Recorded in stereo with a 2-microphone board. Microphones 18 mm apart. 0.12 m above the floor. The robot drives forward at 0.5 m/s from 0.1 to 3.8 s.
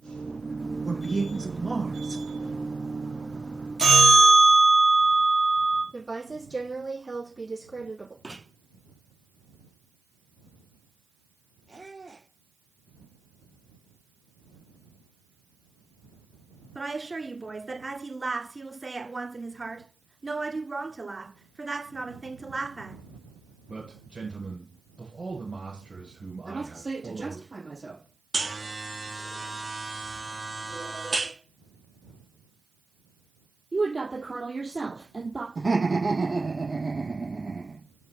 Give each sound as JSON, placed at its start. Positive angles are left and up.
{"t": 0.8, "sound": "a man speaking", "side_deg": 40, "distance_m": 1.4}
{"t": 3.8, "sound": "a bell", "side_deg": 35, "distance_m": 4.0}
{"t": 5.9, "sound": "a woman speaking", "side_deg": 25, "distance_m": 4.5}
{"t": 8.2, "sound": "writing", "side_deg": 30, "distance_m": 4.0}
{"t": 11.7, "sound": "a squeak", "side_deg": -25, "distance_m": 2.5}
{"t": 16.8, "sound": "a woman speaking", "side_deg": 0, "distance_m": 1.8}
{"t": 23.7, "sound": "a man speaking", "side_deg": -40, "distance_m": 1.7}
{"t": 26.4, "sound": "a man speaking", "side_deg": 15, "distance_m": 4.5}
{"t": 28.3, "sound": "a buzzer", "side_deg": 20, "distance_m": 4.0}
{"t": 33.7, "sound": "a woman speaking", "side_deg": -30, "distance_m": 2.5}
{"t": 35.5, "sound": "laughter", "side_deg": 35, "distance_m": 3.5}